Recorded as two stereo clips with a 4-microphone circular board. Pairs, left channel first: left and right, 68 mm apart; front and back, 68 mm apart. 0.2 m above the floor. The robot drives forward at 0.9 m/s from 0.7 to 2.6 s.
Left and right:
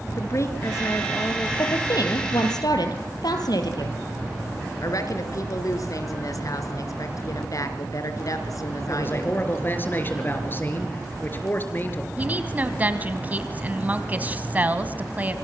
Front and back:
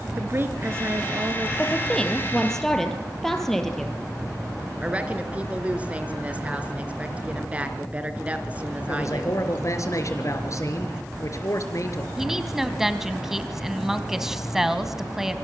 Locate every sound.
0.2 s a woman speaking: 130° left, 3 m; by 1.5 s 140° left, 3.5 m
1.6 s a woman speaking: 70° left, 4.5 m; by 4.0 s 85° left, 4 m
4.8 s a woman speaking: 110° left, 3 m
8.9 s a man speaking: 35° left, 4 m
12.2 s a woman speaking: 105° right, 1.7 m